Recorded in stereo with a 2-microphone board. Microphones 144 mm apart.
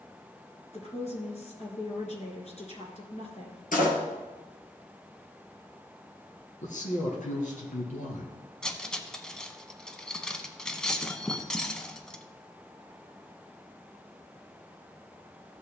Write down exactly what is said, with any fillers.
The prosiness of the originators detracted nothing. Let's see how it feels to be blind.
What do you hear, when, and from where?
0.7 s a woman speaking: 50° left (ahead or behind), 2.5 m
3.7 s a door slam: 70° left (ahead or behind), 2 m
6.6 s a man speaking: 60° left (ahead or behind), 2.5 m
8.6 s cutlery clinking: 5° left (ahead or behind), 0.7 m